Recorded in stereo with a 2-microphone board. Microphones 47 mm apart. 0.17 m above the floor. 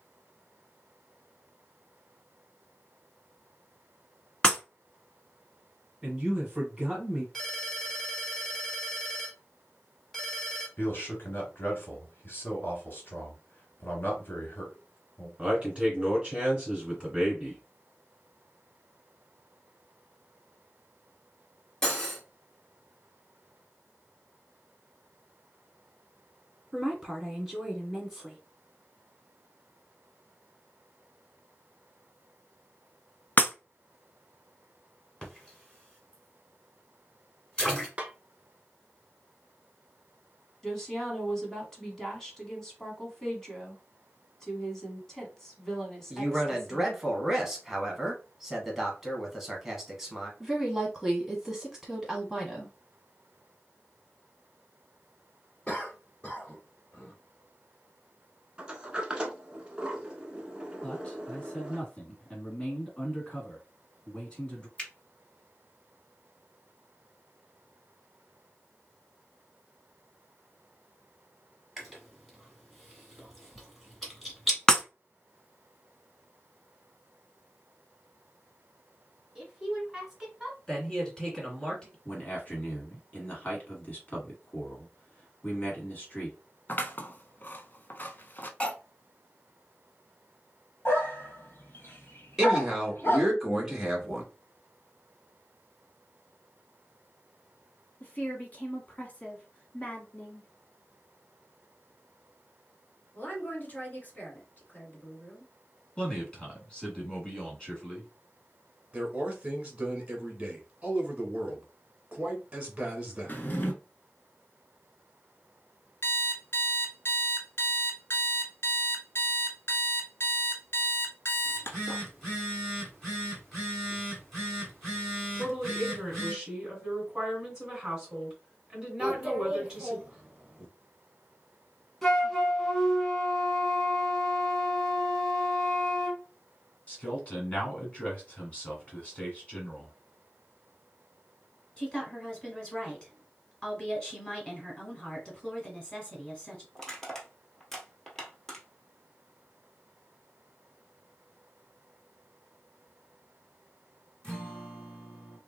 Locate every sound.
4.4 s breaking glass: 15° left (ahead or behind), 1.2 m
6.0 s a man speaking: 15° right (ahead or behind), 1.1 m
7.3 s a ringtone: centre (ahead or behind), 1.4 m
10.8 s a man speaking: 50° left (ahead or behind), 1.5 m
15.4 s a man speaking: 20° right (ahead or behind), 1.7 m
21.8 s cutlery clinking: 10° left (ahead or behind), 1.4 m
26.7 s a woman speaking: 5° right (ahead or behind), 1.3 m
33.4 s breaking glass: 40° left (ahead or behind), 0.5 m
35.2 s a splash: 15° left (ahead or behind), 1.5 m
38.0 s a snare drum: 30° right (ahead or behind), 0.6 m
40.6 s a woman speaking: 10° left (ahead or behind), 1.1 m
46.1 s a man speaking: 5° right (ahead or behind), 1.0 m
50.4 s a woman speaking: 10° right (ahead or behind), 1.1 m
55.7 s a cough: 25° left (ahead or behind), 1.2 m
58.6 s a sliding door: 20° right (ahead or behind), 0.8 m
60.8 s a man speaking: 20° left (ahead or behind), 1.7 m
64.8 s a finger snap: 20° left (ahead or behind), 0.9 m
71.8 s chewing: centre (ahead or behind), 1.8 m
74.7 s breaking glass: 10° left (ahead or behind), 0.6 m
79.3 s a woman speaking: centre (ahead or behind), 1.3 m
80.7 s a man speaking: 15° left (ahead or behind), 1.6 m
82.0 s a man speaking: 30° left (ahead or behind), 1.2 m
86.7 s scissors: 40° left (ahead or behind), 0.5 m
88.6 s cutlery clinking: 25° left (ahead or behind), 0.8 m
90.8 s a dog barking: 55° left (ahead or behind), 1.1 m
92.4 s a man speaking: 10° right (ahead or behind), 1.2 m
98.0 s a woman speaking: 35° left (ahead or behind), 1.2 m
103.1 s a woman speaking: 40° left (ahead or behind), 1.5 m
106.0 s a man speaking: 15° left (ahead or behind), 1.8 m
108.9 s a man speaking: 25° right (ahead or behind), 1.3 m
113.3 s a drawer: 40° left (ahead or behind), 0.8 m
116.0 s an alarm clock: 60° left (ahead or behind), 0.8 m
121.5 s a phone buzzing: 5° left (ahead or behind), 2.0 m
125.3 s a woman speaking: 15° right (ahead or behind), 1.9 m
129.0 s a child speaking: 15° right (ahead or behind), 0.8 m
132.0 s a flute: 5° left (ahead or behind), 0.7 m
136.9 s a man speaking: 25° left (ahead or behind), 1.6 m
141.8 s a woman speaking: 20° left (ahead or behind), 1.5 m
146.8 s crushing: 10° left (ahead or behind), 1.2 m
154.2 s a guitar: 20° left (ahead or behind), 1.6 m